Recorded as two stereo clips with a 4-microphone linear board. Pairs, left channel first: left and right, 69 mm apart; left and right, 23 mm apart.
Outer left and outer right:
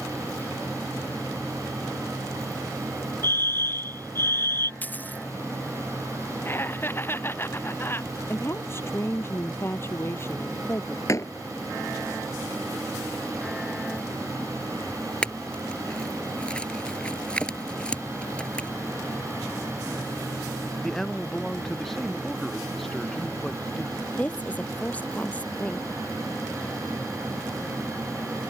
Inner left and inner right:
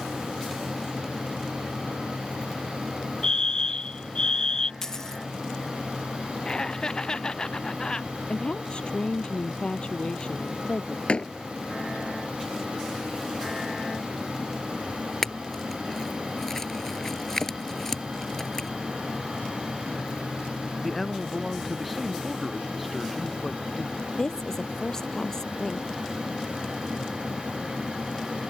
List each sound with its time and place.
3.2 s a fire alarm: 35° left (ahead or behind)
4.8 s a dropped coin: 25° left (ahead or behind)
6.5 s laughter: 35° left (ahead or behind)
8.3 s a woman speaking: 40° left (ahead or behind)
11.1 s a door slam: 50° left (ahead or behind)
15.2 s a clink: 15° left (ahead or behind)
20.8 s a man speaking: 5° left (ahead or behind)
24.1 s a woman speaking: 20° left (ahead or behind)